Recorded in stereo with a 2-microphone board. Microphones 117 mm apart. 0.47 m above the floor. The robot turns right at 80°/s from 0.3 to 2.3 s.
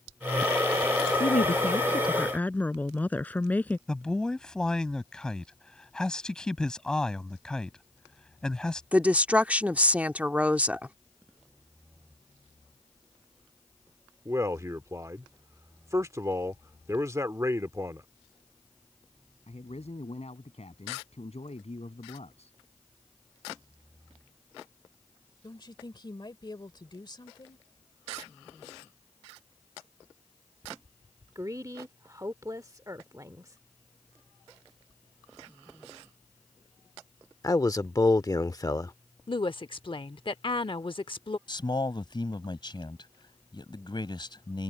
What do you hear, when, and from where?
1.2 s a woman speaking: 80° left; by 3.8 s 165° left
3.9 s a man speaking: 5° left (ahead or behind)
8.9 s a woman speaking: 10° right (ahead or behind)
14.2 s a man speaking: 25° right (ahead or behind)
19.5 s a man speaking: 65° left (ahead or behind)
25.4 s a woman speaking: 40° left (ahead or behind)
31.4 s a woman speaking: 30° right (ahead or behind)
37.4 s a man speaking: 30° left (ahead or behind)
39.3 s a woman speaking: 45° left (ahead or behind)
41.5 s a man speaking: 40° left (ahead or behind)